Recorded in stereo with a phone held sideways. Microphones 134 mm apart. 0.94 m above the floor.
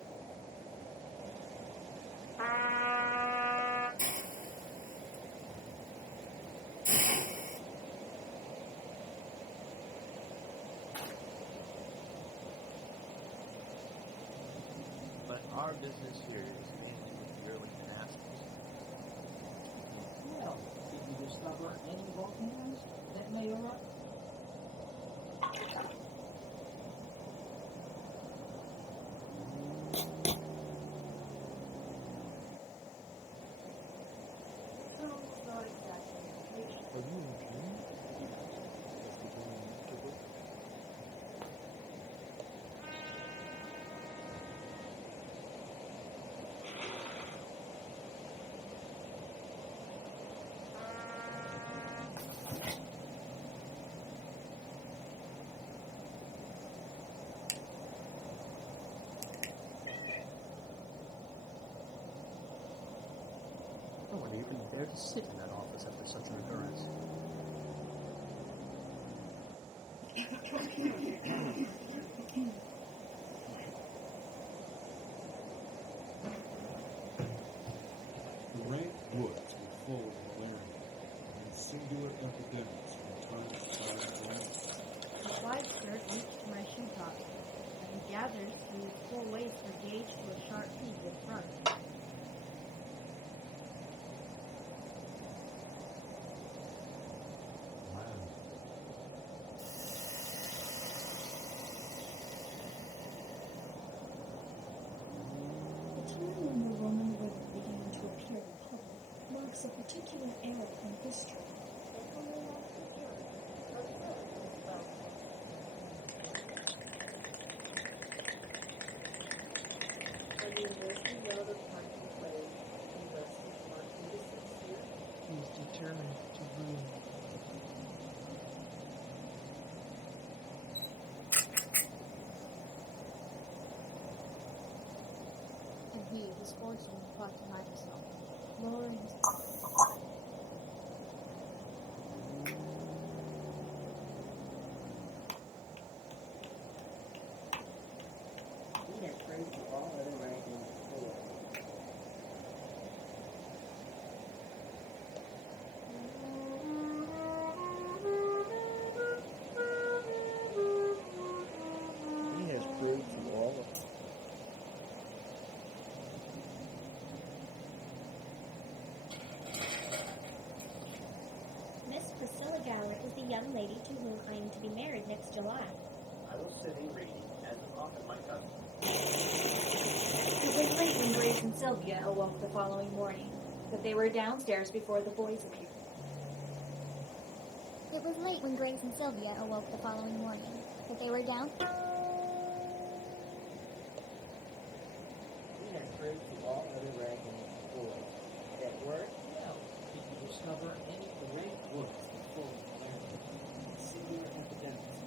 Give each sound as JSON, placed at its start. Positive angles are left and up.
{"t": 2.4, "sound": "a trumpet", "side_deg": 15, "distance_m": 1.8}
{"t": 4.0, "sound": "a hiss", "side_deg": 75, "distance_m": 1.0}
{"t": 10.9, "sound": "crushing", "side_deg": 15, "distance_m": 4.5}
{"t": 15.3, "sound": "a man speaking", "side_deg": -30, "distance_m": 0.6}
{"t": 20.2, "sound": "a man speaking", "side_deg": 30, "distance_m": 2.5}
{"t": 25.4, "sound": "a splash", "side_deg": 55, "distance_m": 1.2}
{"t": 29.9, "sound": "writing", "side_deg": 50, "distance_m": 0.7}
{"t": 34.8, "sound": "a woman speaking", "side_deg": -15, "distance_m": 5.5}
{"t": 36.9, "sound": "a man speaking", "side_deg": -60, "distance_m": 0.6}
{"t": 41.4, "sound": "footsteps", "side_deg": -5, "distance_m": 1.2}
{"t": 42.7, "sound": "a trumpet", "side_deg": 10, "distance_m": 4.0}
{"t": 46.5, "sound": "crushing", "side_deg": 10, "distance_m": 2.5}
{"t": 50.7, "sound": "a trumpet", "side_deg": 15, "distance_m": 5.5}
{"t": 52.2, "sound": "writing", "side_deg": 15, "distance_m": 4.5}
{"t": 57.5, "sound": "a crack", "side_deg": -25, "distance_m": 0.9}
{"t": 59.9, "sound": "a cat meowing", "side_deg": 35, "distance_m": 0.8}
{"t": 64.1, "sound": "a man speaking", "side_deg": -30, "distance_m": 1.0}
{"t": 70.0, "sound": "throat clearing", "side_deg": -60, "distance_m": 1.9}
{"t": 76.2, "sound": "footsteps", "side_deg": -5, "distance_m": 1.6}
{"t": 78.5, "sound": "a man speaking", "side_deg": -55, "distance_m": 1.3}
{"t": 83.5, "sound": "keys jangling", "side_deg": -45, "distance_m": 1.6}
{"t": 85.2, "sound": "a woman speaking", "side_deg": -10, "distance_m": 1.5}
{"t": 91.7, "sound": "a clap", "side_deg": -25, "distance_m": 3.0}
{"t": 97.8, "sound": "a man speaking", "side_deg": -15, "distance_m": 6.0}
{"t": 99.6, "sound": "a hiss", "side_deg": 25, "distance_m": 1.7}
{"t": 106.0, "sound": "a woman speaking", "side_deg": -60, "distance_m": 2.5}
{"t": 111.9, "sound": "a woman speaking", "side_deg": -15, "distance_m": 6.0}
{"t": 116.1, "sound": "a finger snap", "side_deg": 15, "distance_m": 1.6}
{"t": 120.4, "sound": "a woman speaking", "side_deg": -20, "distance_m": 4.5}
{"t": 125.3, "sound": "a woman speaking", "side_deg": 5, "distance_m": 0.8}
{"t": 130.8, "sound": "a camera shutter", "side_deg": 15, "distance_m": 1.0}
{"t": 135.9, "sound": "a woman speaking", "side_deg": 30, "distance_m": 1.0}
{"t": 139.2, "sound": "knocking", "side_deg": 25, "distance_m": 0.7}
{"t": 142.4, "sound": "a finger snap", "side_deg": 10, "distance_m": 4.5}
{"t": 145.3, "sound": "typing on a keyboard", "side_deg": 55, "distance_m": 0.9}
{"t": 148.9, "sound": "a man speaking", "side_deg": -5, "distance_m": 2.5}
{"t": 151.5, "sound": "a finger snap", "side_deg": 5, "distance_m": 5.5}
{"t": 155.9, "sound": "a flute", "side_deg": -20, "distance_m": 3.0}
{"t": 162.3, "sound": "a man speaking", "side_deg": -65, "distance_m": 0.6}
{"t": 163.7, "sound": "cutlery clinking", "side_deg": -15, "distance_m": 5.0}
{"t": 169.1, "sound": "cutlery clinking", "side_deg": -35, "distance_m": 3.0}
{"t": 171.9, "sound": "a woman speaking", "side_deg": -55, "distance_m": 1.5}
{"t": 176.3, "sound": "a man speaking", "side_deg": -15, "distance_m": 3.5}
{"t": 178.8, "sound": "boiling", "side_deg": 50, "distance_m": 0.7}
{"t": 180.4, "sound": "a woman speaking", "side_deg": 10, "distance_m": 3.0}
{"t": 185.8, "sound": "a phone buzzing", "side_deg": -20, "distance_m": 3.5}
{"t": 187.9, "sound": "a woman speaking", "side_deg": 30, "distance_m": 0.6}
{"t": 191.6, "sound": "a guitar", "side_deg": -50, "distance_m": 2.5}
{"t": 195.6, "sound": "a man speaking", "side_deg": -20, "distance_m": 2.5}
{"t": 199.2, "sound": "a man speaking", "side_deg": 40, "distance_m": 1.2}
{"t": 201.2, "sound": "a man speaking", "side_deg": -55, "distance_m": 2.5}